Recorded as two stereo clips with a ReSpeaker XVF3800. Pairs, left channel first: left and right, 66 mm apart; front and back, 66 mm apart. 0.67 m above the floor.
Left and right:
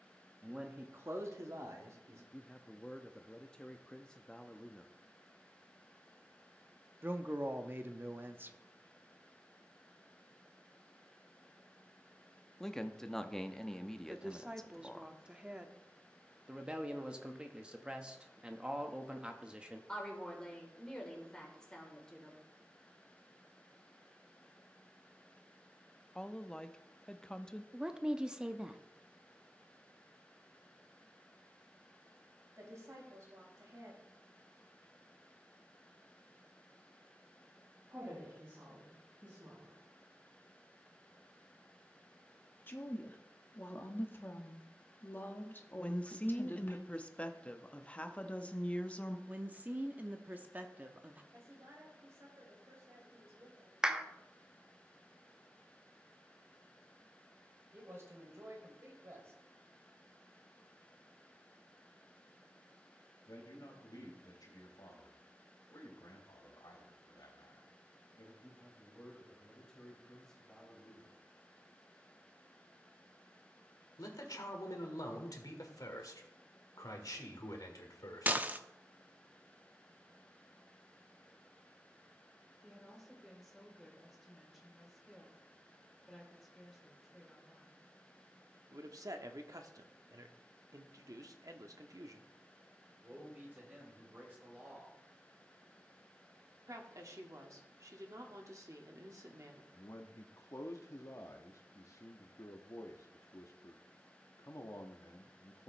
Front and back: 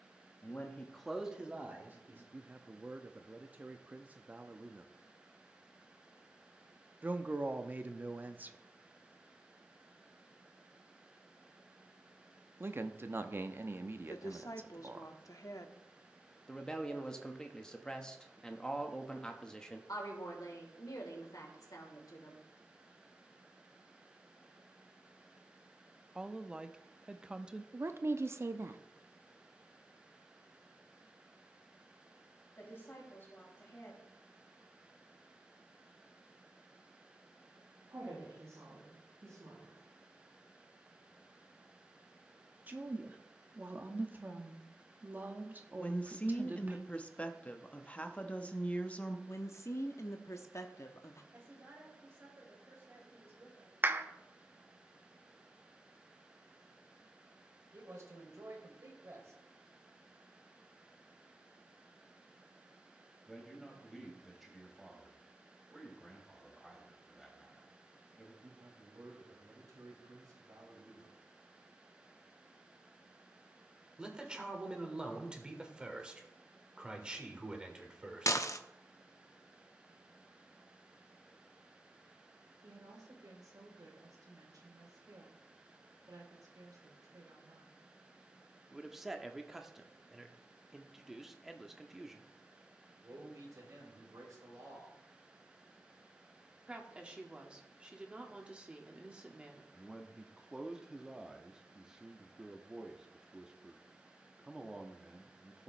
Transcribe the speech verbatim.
And when he closed his eyes, you have the word of the hereditary Prince of Valeruna. Hrungnir made him no answer. Lincoln did not gain any immediate eminence at the bar. Walked ahead. The rebellion was completely suppressed, and all open opposition. Our reward lay merely in the fact that Sally was too noble. All alike had come to... What made you say that? The disciples walked ahead. Henrik is all. He smiled. Julia, while on the throne, loved when seen in the perspective of half a dozen years or when seen in the perspective of as he got up, he suffered the first night he was with him. He was to enjoy complete rest. They do not believe that you be your father, or your grandfather either, for that matter. But you have the word of the hereditary Prince of Valeruna. Let the charwoman alone to be the first, cried she who had entered first. He had also been so good as to mention my skill, that I could scarcely trade on mine. It would upset every custom, and introduce endless confusion. Woe be to him who breaks the law. Trapped as she was, she did not want to see an innocent man. And when he closed his eyes, he seemed to hear a voice which whispered, "Come along, then, and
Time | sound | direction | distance
0.4 | a man speaking | 10° right | 1.0 m
2.3 | a man speaking | 150° left | 0.6 m
7.0 | a man speaking | 130° right | 0.6 m
12.6 | a man speaking | 170° left | 0.7 m
14.1 | a woman speaking | 15° right | 1.0 m
16.5 | a man speaking | 55° right | 0.9 m
19.9 | a woman speaking | 10° left | 3 m
26.1 | a woman speaking | 140° left | 0.5 m
27.7 | a woman speaking | 160° right | 0.6 m
32.6 | a woman speaking | 55° right | 3.5 m
37.9 | a woman speaking | 145° right | 6.5 m
42.7 | a woman speaking | 130° left | 1.1 m
45.8 | a woman speaking | 45° left | 0.7 m
49.3 | a woman speaking | 30° right | 0.8 m
51.3 | a woman speaking | 130° right | 4 m
53.8 | a clap | 160° right | 0.7 m
57.7 | a man speaking | 140° right | 2.5 m
63.3 | a man speaking | 90° left | 3 m
68.4 | a man speaking | 170° left | 3.5 m
74.0 | a man speaking | 105° left | 1.8 m
78.3 | dishes clattering | 30° right | 0.6 m
82.6 | a woman speaking | straight behind | 2.5 m
88.7 | a man speaking | 95° right | 1.0 m
93.0 | a man speaking | 150° right | 4 m
96.7 | a woman speaking | 110° right | 1.5 m
99.7 | a man speaking | 105° left | 0.8 m